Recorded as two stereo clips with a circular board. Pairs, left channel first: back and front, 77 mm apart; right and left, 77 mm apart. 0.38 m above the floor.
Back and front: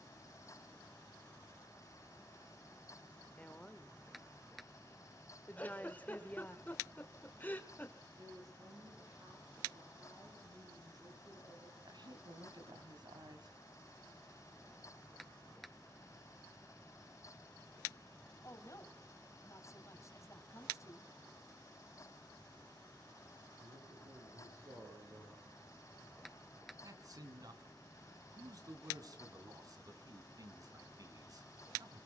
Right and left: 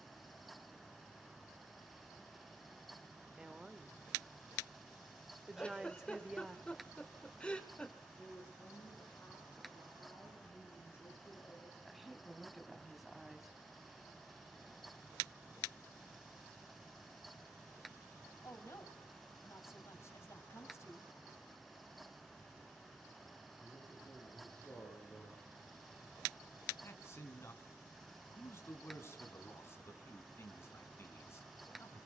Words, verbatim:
How are you? The giant's heavy eye. There was only the top of the five moons lifted over the... I hate to look at them, his eyes. Oh, no. Not so much as that comes to. I've seen nothing. Who's the worse for the loss of a few things like these?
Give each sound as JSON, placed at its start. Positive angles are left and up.
{"t": 3.4, "sound": "a woman speaking", "azimuth_deg": 155, "distance_m": 0.8}
{"t": 5.6, "sound": "a giggle", "azimuth_deg": -150, "distance_m": 1.5}
{"t": 8.2, "sound": "a woman speaking", "azimuth_deg": -30, "distance_m": 7.0}
{"t": 11.8, "sound": "a woman speaking", "azimuth_deg": 0, "distance_m": 2.0}
{"t": 18.4, "sound": "a woman speaking", "azimuth_deg": -140, "distance_m": 2.5}
{"t": 23.6, "sound": "a man speaking", "azimuth_deg": -10, "distance_m": 9.0}
{"t": 26.8, "sound": "a man speaking", "azimuth_deg": -35, "distance_m": 3.0}